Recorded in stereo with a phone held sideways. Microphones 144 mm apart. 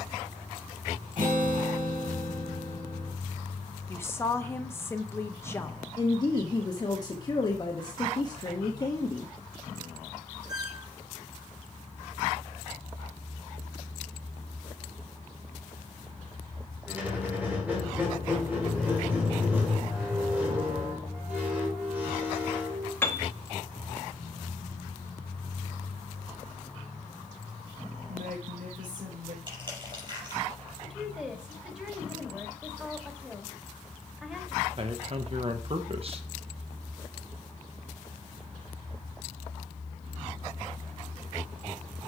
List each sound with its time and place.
1.2 s a guitar: 70° right (ahead or behind), 4.5 m
3.9 s a woman speaking: 15° left (ahead or behind), 0.9 m
6.0 s a woman speaking: 25° left (ahead or behind), 1.0 m
10.5 s a squeak: 30° right (ahead or behind), 3 m
16.9 s a squeak: 15° right (ahead or behind), 2.5 m
23.0 s a piano: 15° left (ahead or behind), 0.9 m
28.1 s a woman speaking: 75° right (ahead or behind), 3.5 m
29.5 s crushing: 35° right (ahead or behind), 5 m
30.8 s a woman speaking: 5° right (ahead or behind), 1.9 m
34.8 s a man speaking: 45° right (ahead or behind), 0.9 m